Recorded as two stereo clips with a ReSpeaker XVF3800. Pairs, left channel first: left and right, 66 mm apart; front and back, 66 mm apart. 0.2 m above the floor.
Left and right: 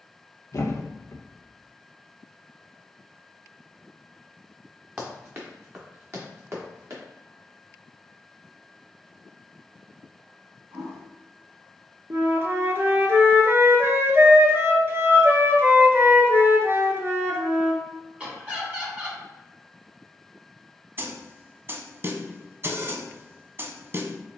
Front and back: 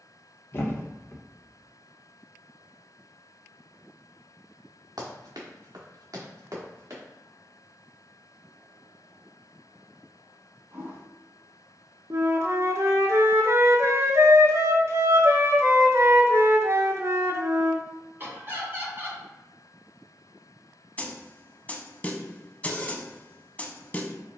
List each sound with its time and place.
0.5 s a thud: 45° left, 0.9 m
5.0 s running footsteps: 160° right, 1.3 m; by 7.0 s 135° right, 2.5 m
10.7 s a toilet flushing: 125° right, 2.0 m
12.1 s a flute: 135° right, 0.7 m
18.2 s laughter: 150° right, 1.8 m
21.0 s a snare drum: 60° right, 0.5 m